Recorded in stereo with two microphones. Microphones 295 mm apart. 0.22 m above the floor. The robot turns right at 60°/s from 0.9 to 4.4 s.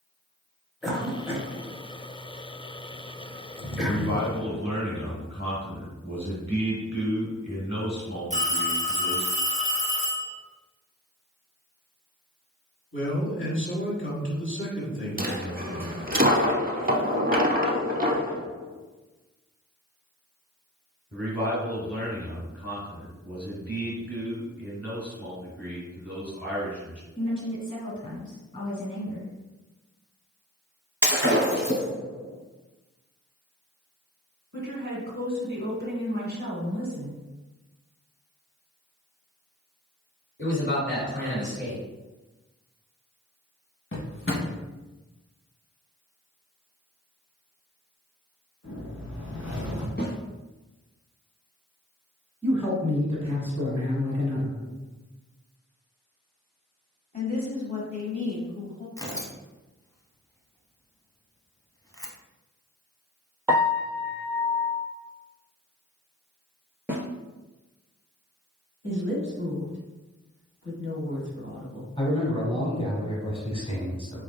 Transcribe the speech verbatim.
The revival of learning on the continent was indeed due in no small degree to those. Well, and so I come to the second thing. The revival of learning on the continent was indeed due in no small degree to those Irish missionaries. He mentioned it several times, always in anger. Put your head close to the opening in my shell and listen. It was about that plan of escape. You help me to pass for a man like another. And this is what they need who hold it. His lips moved, but no words were audible. I remember a long gallery of rusty stains that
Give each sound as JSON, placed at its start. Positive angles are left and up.
{"t": 0.8, "sound": "a cough", "side_deg": 0, "distance_m": 1.1}
{"t": 3.8, "sound": "a man speaking", "side_deg": 45, "distance_m": 1.4}
{"t": 8.3, "sound": "a phone ringing", "side_deg": -25, "distance_m": 1.7}
{"t": 12.9, "sound": "a man speaking", "side_deg": 40, "distance_m": 1.2}
{"t": 15.2, "sound": "a dropped coin", "side_deg": -30, "distance_m": 0.5}
{"t": 21.1, "sound": "a man speaking", "side_deg": 5, "distance_m": 1.7}
{"t": 27.2, "sound": "a woman speaking", "side_deg": 15, "distance_m": 1.7}
{"t": 31.0, "sound": "breaking glass", "side_deg": -35, "distance_m": 1.0}
{"t": 34.5, "sound": "a woman speaking", "side_deg": -35, "distance_m": 1.4}
{"t": 40.4, "sound": "a man speaking", "side_deg": 40, "distance_m": 1.8}
{"t": 43.9, "sound": "a drawer", "side_deg": 45, "distance_m": 0.8}
{"t": 48.6, "sound": "a whoosh", "side_deg": 60, "distance_m": 1.0}
{"t": 50.0, "sound": "a snare drum", "side_deg": 35, "distance_m": 1.3}
{"t": 52.4, "sound": "a man speaking", "side_deg": 5, "distance_m": 1.3}
{"t": 57.1, "sound": "a woman speaking", "side_deg": 25, "distance_m": 1.1}
{"t": 59.0, "sound": "tearing paper", "side_deg": 10, "distance_m": 0.6}
{"t": 63.5, "sound": "a piano", "side_deg": -5, "distance_m": 1.4}
{"t": 66.9, "sound": "a snare drum", "side_deg": -10, "distance_m": 0.8}
{"t": 68.8, "sound": "a woman speaking", "side_deg": 40, "distance_m": 1.4}
{"t": 72.0, "sound": "a man speaking", "side_deg": 20, "distance_m": 1.3}